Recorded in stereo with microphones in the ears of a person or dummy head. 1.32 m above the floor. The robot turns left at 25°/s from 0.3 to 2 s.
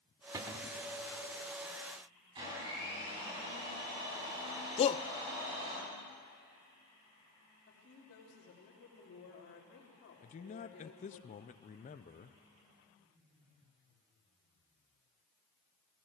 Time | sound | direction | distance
0.3 | a cupboard door | 25° right (ahead or behind) | 1.3 m
2.4 | a blender | 25° right (ahead or behind) | 9 m
4.8 | a shout | 35° left (ahead or behind) | 0.5 m
7.7 | a woman speaking | 40° left (ahead or behind) | 3 m
10.2 | a man speaking | 30° left (ahead or behind) | 0.6 m